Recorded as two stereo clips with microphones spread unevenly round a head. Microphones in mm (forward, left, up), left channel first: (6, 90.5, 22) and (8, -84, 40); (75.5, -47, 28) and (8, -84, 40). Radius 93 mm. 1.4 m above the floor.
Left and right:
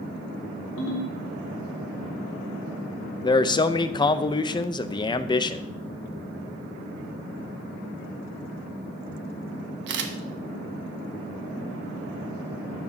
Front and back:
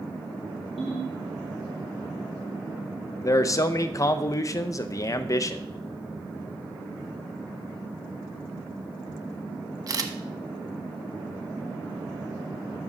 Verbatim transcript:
There are so many convolutions of the ambition.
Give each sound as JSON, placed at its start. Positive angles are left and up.
{"t": 0.8, "sound": "a ringtone", "azimuth_deg": 85, "distance_m": 2.0}
{"t": 3.2, "sound": "a man speaking", "azimuth_deg": 40, "distance_m": 0.5}
{"t": 9.9, "sound": "a camera shutter", "azimuth_deg": -110, "distance_m": 0.9}